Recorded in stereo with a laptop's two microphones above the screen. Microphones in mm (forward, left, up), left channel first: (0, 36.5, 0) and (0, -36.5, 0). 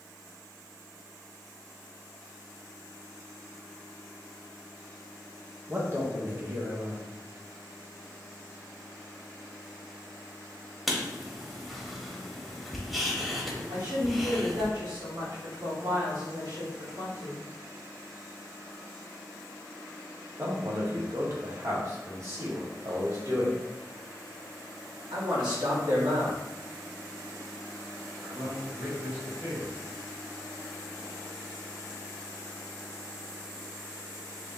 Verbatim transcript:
What don't we make a hero of? I shouldn't hear the Duchess so much for twelve miles as I should for twenty. Don't one of you go to the house and see what the fellow is doing? I want to stop their mouth. Come on, get Mister Field.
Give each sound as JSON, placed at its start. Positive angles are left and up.
{"t": 5.7, "sound": "a man speaking", "side_deg": -35, "distance_m": 1.1}
{"t": 10.9, "sound": "writing", "side_deg": 0, "distance_m": 1.1}
{"t": 13.7, "sound": "a woman speaking", "side_deg": -70, "distance_m": 2.0}
{"t": 20.4, "sound": "a man speaking", "side_deg": -45, "distance_m": 1.8}
{"t": 25.1, "sound": "a man speaking", "side_deg": -75, "distance_m": 1.5}
{"t": 28.2, "sound": "a man speaking", "side_deg": -25, "distance_m": 1.7}